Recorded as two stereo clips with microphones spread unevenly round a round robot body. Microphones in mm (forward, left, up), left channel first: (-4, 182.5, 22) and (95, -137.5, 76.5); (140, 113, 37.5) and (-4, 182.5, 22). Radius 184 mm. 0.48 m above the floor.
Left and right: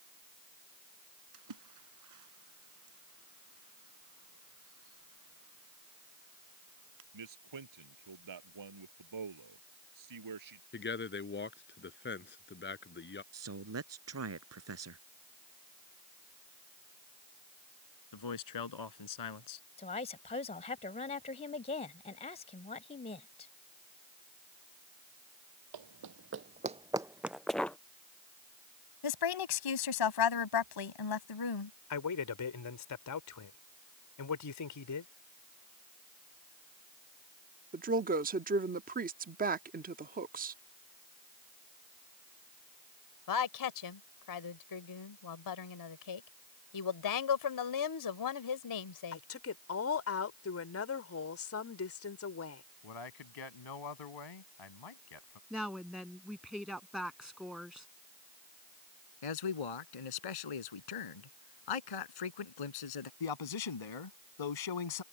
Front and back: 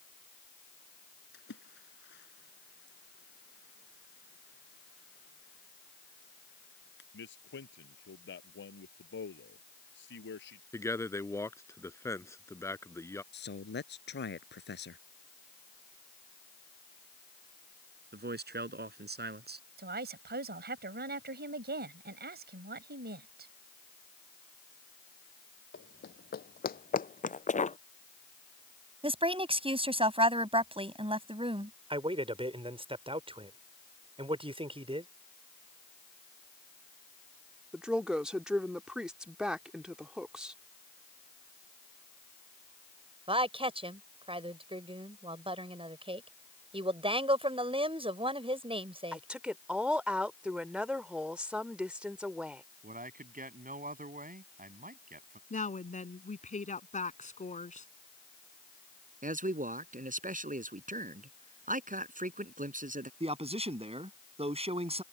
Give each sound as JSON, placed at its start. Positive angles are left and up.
{"t": 1.3, "sound": "a splash", "azimuth_deg": -40}
{"t": 7.1, "sound": "a man speaking", "azimuth_deg": -40}
{"t": 10.7, "sound": "a man speaking", "azimuth_deg": 45}
{"t": 13.3, "sound": "a man speaking", "azimuth_deg": -25}
{"t": 18.1, "sound": "a man speaking", "azimuth_deg": 140}
{"t": 19.8, "sound": "a woman speaking", "azimuth_deg": 175}
{"t": 25.7, "sound": "running footsteps", "azimuth_deg": -65}
{"t": 29.0, "sound": "a woman speaking", "azimuth_deg": 100}
{"t": 31.9, "sound": "a man speaking", "azimuth_deg": 105}
{"t": 37.7, "sound": "a woman speaking", "azimuth_deg": -135}
{"t": 43.3, "sound": "a woman speaking", "azimuth_deg": 100}
{"t": 49.1, "sound": "a woman speaking", "azimuth_deg": 75}
{"t": 52.8, "sound": "a man speaking", "azimuth_deg": 125}
{"t": 55.5, "sound": "a woman speaking", "azimuth_deg": 15}
{"t": 59.2, "sound": "a man speaking", "azimuth_deg": 120}
{"t": 63.2, "sound": "a man speaking", "azimuth_deg": 100}